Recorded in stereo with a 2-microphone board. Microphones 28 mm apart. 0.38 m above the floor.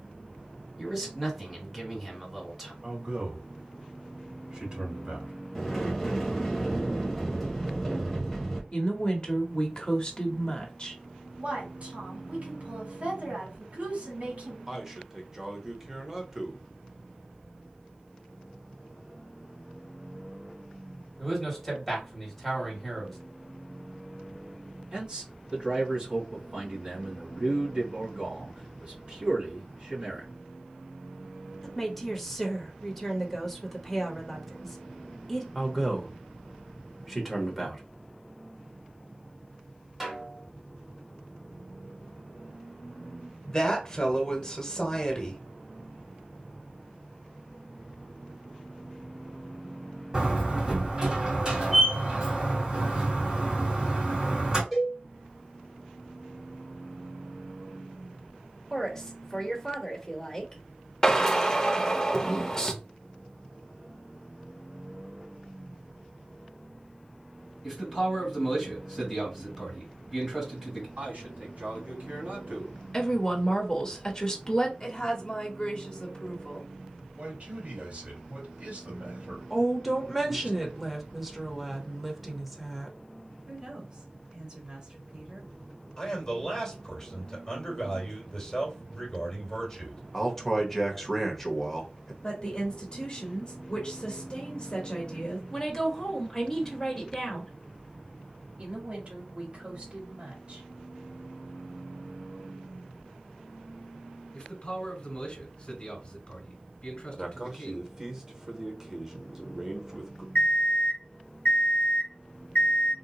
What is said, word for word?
You risk nothing in giving him a little time. I'll go. She turned about. In the winter, we coasted much. Why, Tom, we can pull a feather out of a goose and make him... I should take jolly good care not to. There was no step back from these towering heroes. Hence, the driver's hope of finding them in the Rue de Bourgogne was purely chimeric. My dear sir, returned the ghost with a pale reluctance. It... I'll go. She turned about. That fellow in society. Horace, for your father, if you like. If the power of the militia, said the opposite party, be entrusted to the... I should take jolly good care not to. Everyone marvels at your splendid... It has my gracious approval. Why, Judy, I said, what is the matter? Oh, don't mention it, laughed Mister Aladdin, lifting his hat. Who knows, answered Master Peter. I am the last person to undervalue the self-regarding virtue. I'll try Jack's Ranch a while. But the institutions which sustain such ideas... When I go home, I mean to write it down. In the winter, we coasted much. If the power of the militia, said the opposite party, be entrusted to the king... The feast for the occasion was arranged with...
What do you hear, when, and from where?
0.8 s a man speaking: 5° right (ahead or behind), 1.3 m
2.8 s a man speaking: 30° right (ahead or behind), 2.5 m
5.5 s a sliding door: 5° left (ahead or behind), 1.1 m
8.7 s a woman speaking: 35° left (ahead or behind), 0.9 m
11.4 s a woman speaking: 55° right (ahead or behind), 2.5 m
14.7 s a man speaking: 15° right (ahead or behind), 0.8 m
21.2 s a man speaking: centre (ahead or behind), 2 m
24.9 s a man speaking: 35° right (ahead or behind), 2 m
31.6 s a woman speaking: 5° left (ahead or behind), 1.1 m
35.5 s a man speaking: centre (ahead or behind), 0.9 m
40.0 s a snare drum: 10° right (ahead or behind), 1.4 m
43.5 s a woman speaking: 25° left (ahead or behind), 1.2 m
50.1 s a door slam: 30° right (ahead or behind), 2 m
54.7 s a cowbell: 5° right (ahead or behind), 1.6 m
58.7 s a woman speaking: 20° left (ahead or behind), 1.2 m
61.0 s a drill: 20° left (ahead or behind), 0.6 m
67.6 s a man speaking: 10° right (ahead or behind), 2 m
71.0 s a man speaking: 70° right (ahead or behind), 2.5 m
72.9 s a woman speaking: 25° left (ahead or behind), 0.8 m
74.8 s a woman speaking: 30° left (ahead or behind), 0.9 m
77.2 s a man speaking: 45° right (ahead or behind), 2.5 m
79.5 s a woman speaking: 5° right (ahead or behind), 0.9 m
83.5 s a woman speaking: 30° right (ahead or behind), 1.9 m
86.0 s a man speaking: 20° left (ahead or behind), 2 m
90.1 s a man speaking: 10° left (ahead or behind), 1.0 m
92.2 s a woman speaking: 35° left (ahead or behind), 1.3 m
95.5 s a woman speaking: 15° left (ahead or behind), 1.5 m
98.6 s a woman speaking: 40° right (ahead or behind), 2 m
104.3 s a man speaking: 35° left (ahead or behind), 1.3 m
107.1 s a man speaking: 15° right (ahead or behind), 0.9 m
110.3 s an alarm clock: 65° left (ahead or behind), 1.0 m